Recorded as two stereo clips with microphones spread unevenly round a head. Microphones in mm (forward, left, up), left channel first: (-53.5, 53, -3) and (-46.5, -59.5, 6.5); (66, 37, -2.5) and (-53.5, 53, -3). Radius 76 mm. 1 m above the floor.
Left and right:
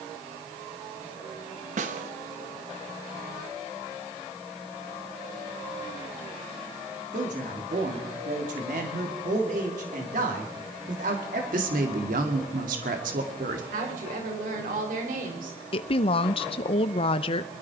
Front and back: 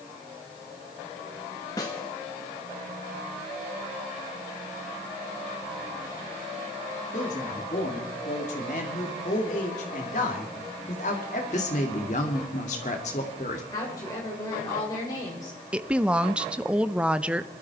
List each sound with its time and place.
1.8 s a snare drum: 75° right, 1.5 m
7.1 s a man speaking: 50° right, 3 m
11.5 s a woman speaking: 55° right, 2 m
13.7 s a woman speaking: 75° right, 4.5 m
15.7 s a woman speaking: 95° left, 0.6 m